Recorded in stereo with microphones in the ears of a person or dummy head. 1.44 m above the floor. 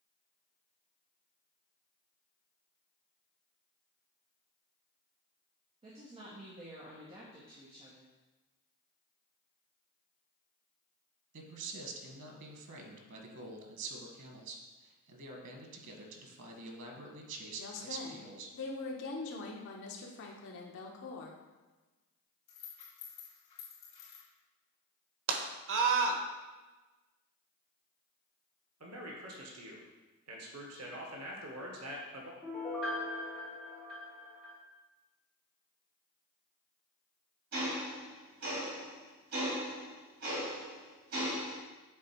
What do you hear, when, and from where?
5.8 s a woman speaking: 30° right (ahead or behind), 1.1 m
11.3 s a man speaking: 65° right (ahead or behind), 1.5 m
17.6 s a woman speaking: 65° left (ahead or behind), 1.2 m
22.5 s a rattle: 30° left (ahead or behind), 3 m
25.3 s a scream: 65° right (ahead or behind), 1.1 m
28.8 s a man speaking: 75° right (ahead or behind), 1.2 m
32.4 s a piano: centre (ahead or behind), 2.5 m
37.5 s ticking: 60° right (ahead or behind), 3.5 m